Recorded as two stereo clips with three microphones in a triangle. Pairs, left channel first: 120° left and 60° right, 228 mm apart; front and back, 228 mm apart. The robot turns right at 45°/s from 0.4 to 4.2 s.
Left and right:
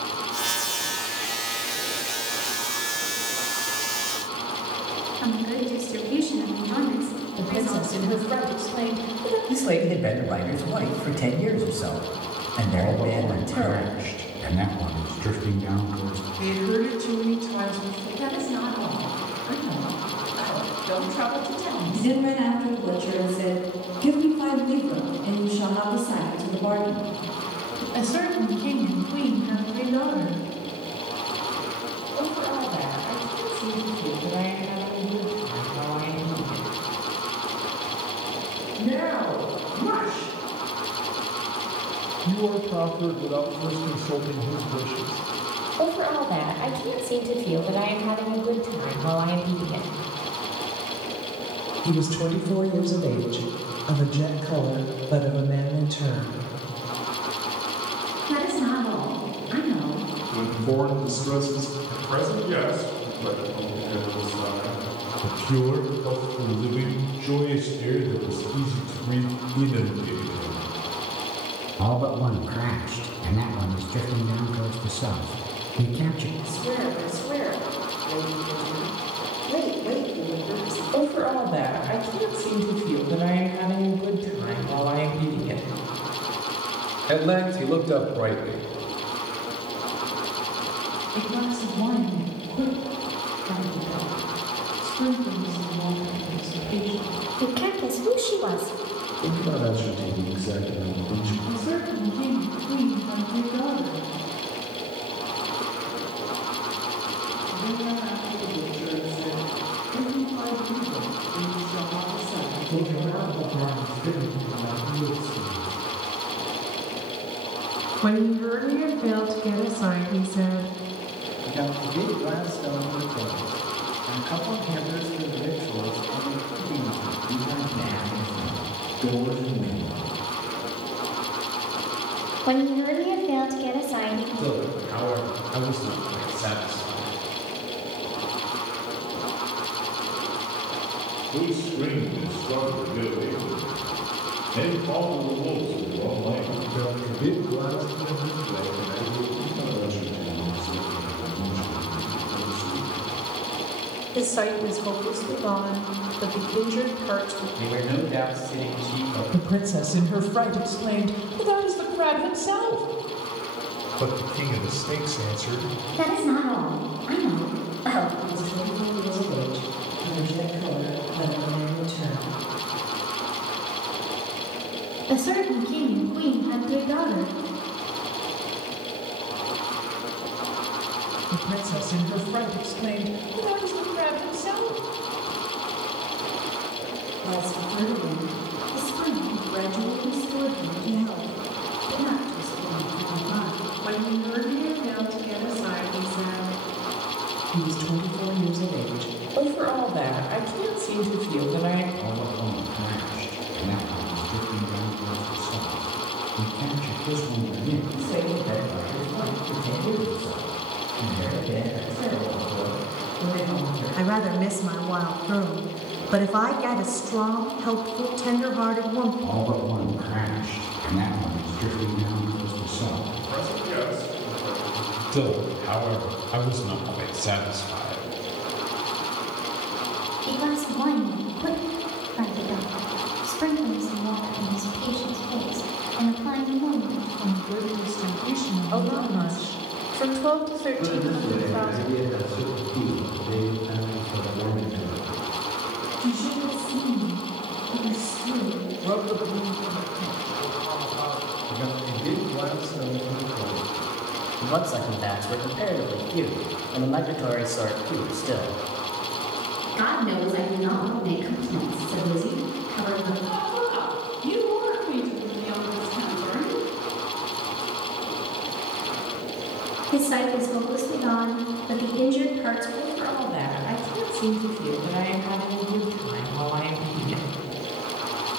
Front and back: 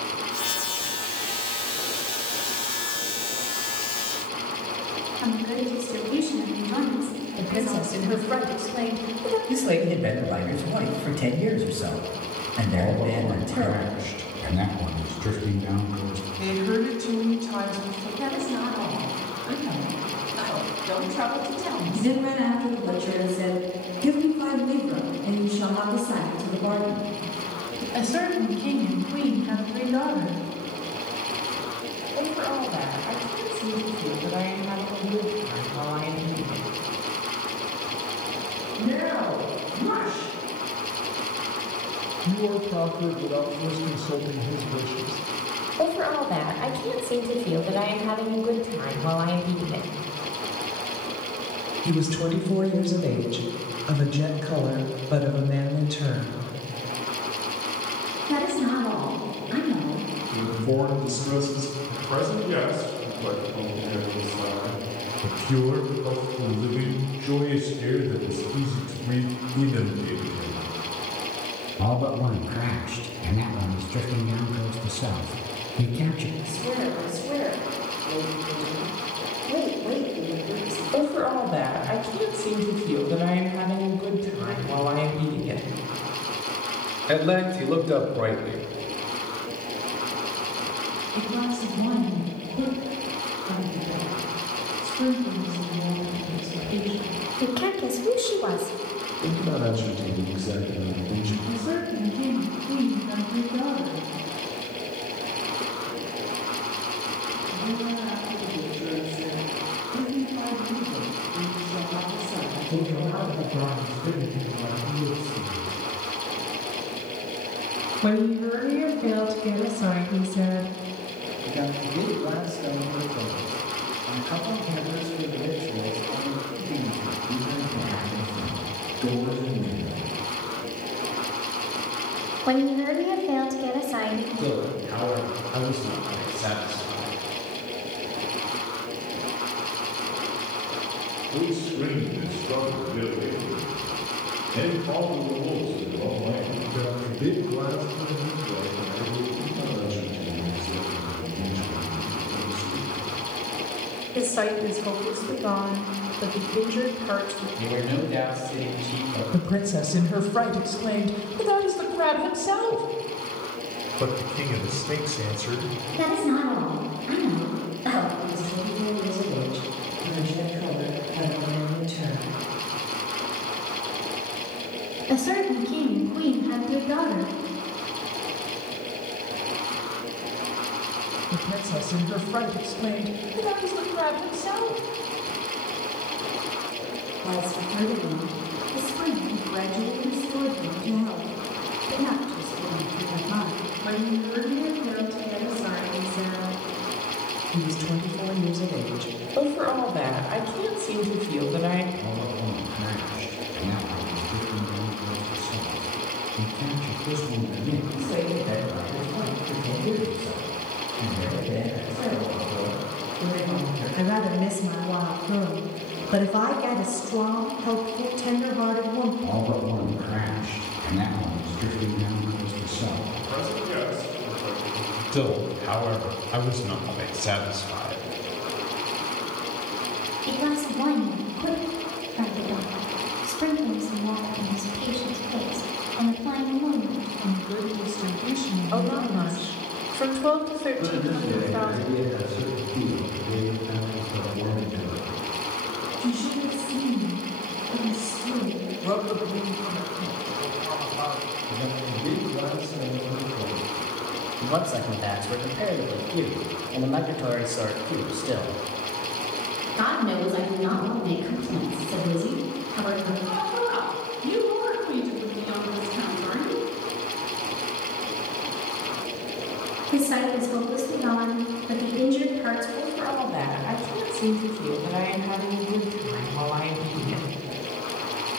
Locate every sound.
5.2 s a woman speaking: 100° left, 1.7 m
7.4 s a woman speaking: 105° right, 1.2 m
9.5 s a man speaking: 170° right, 1.3 m
12.7 s a man speaking: 130° right, 1.1 m
16.4 s a woman speaking: 95° right, 1.8 m
18.2 s a woman speaking: 110° left, 1.5 m
21.9 s a woman speaking: 165° left, 2.5 m
27.9 s a woman speaking: 95° left, 1.7 m
32.2 s a woman speaking: 105° right, 1.4 m
38.8 s a woman speaking: 160° right, 3 m
42.2 s a man speaking: 5° left, 0.9 m
45.8 s a woman speaking: 65° right, 1.1 m
51.9 s a woman speaking: 95° left, 1.3 m
58.3 s a woman speaking: 145° right, 4 m
60.3 s a man speaking: 155° right, 3 m
61.9 s a man speaking: 125° right, 3 m
65.2 s a man speaking: 120° left, 1.3 m
71.8 s a man speaking: straight ahead, 1.0 m
76.4 s a woman speaking: 130° left, 3 m
80.9 s a woman speaking: 95° right, 1.1 m
87.1 s a man speaking: 105° right, 1.2 m
91.1 s a woman speaking: 145° left, 3.5 m
97.4 s a woman speaking: 35° right, 0.9 m
99.2 s a man speaking: 130° left, 2.5 m
101.5 s a woman speaking: 150° left, 3.5 m
107.5 s a woman speaking: 130° left, 2.5 m
112.7 s a man speaking: 105° right, 3 m
118.0 s a woman speaking: 20° left, 1.1 m
121.5 s a man speaking: 135° right, 1.5 m
127.3 s a man speaking: 165° left, 4 m
132.5 s a woman speaking: 125° left, 1.0 m
134.4 s a man speaking: 130° right, 1.7 m
141.3 s a man speaking: 145° left, 2.5 m
146.6 s a man speaking: 105° left, 2 m
148.0 s a man speaking: 110° right, 3.5 m
149.3 s a man speaking: 165° right, 3 m
154.2 s a woman speaking: 65° left, 0.9 m
157.6 s a man speaking: 125° right, 1.6 m
159.3 s a woman speaking: 40° right, 1.0 m
164.0 s a man speaking: 110° right, 1.2 m
166.0 s a woman speaking: 165° right, 1.4 m
168.2 s a woman speaking: 120° right, 2 m
175.1 s a woman speaking: 40° right, 1.4 m
181.3 s a woman speaking: 60° right, 1.0 m
187.2 s a woman speaking: 95° right, 2.5 m
193.8 s a woman speaking: 150° right, 3 m
197.5 s a woman speaking: 90° right, 1.3 m
199.4 s a woman speaking: 105° right, 1.2 m
201.9 s a man speaking: 160° left, 1.8 m
207.9 s a man speaking: 115° right, 1.8 m
214.0 s a woman speaking: 30° left, 1.1 m
219.2 s a man speaking: 160° right, 2 m
223.1 s a man speaking: 140° left, 2 m
225.1 s a man speaking: 80° right, 1.4 m
230.3 s a woman speaking: 130° right, 1.9 m
237.2 s a woman speaking: 25° right, 1.0 m
238.7 s a woman speaking: 110° right, 0.9 m
240.8 s a man speaking: 145° left, 4 m
246.0 s a woman speaking: 165° right, 3.5 m
248.8 s a woman speaking: 55° right, 1.3 m
251.5 s a man speaking: 145° right, 1.5 m
254.4 s a man speaking: 165° left, 0.9 m
259.8 s a woman speaking: 110° right, 3.5 m
263.2 s a woman speaking: 175° left, 3 m
269.9 s a woman speaking: 155° left, 2.5 m
272.8 s a woman speaking: 105° right, 2.0 m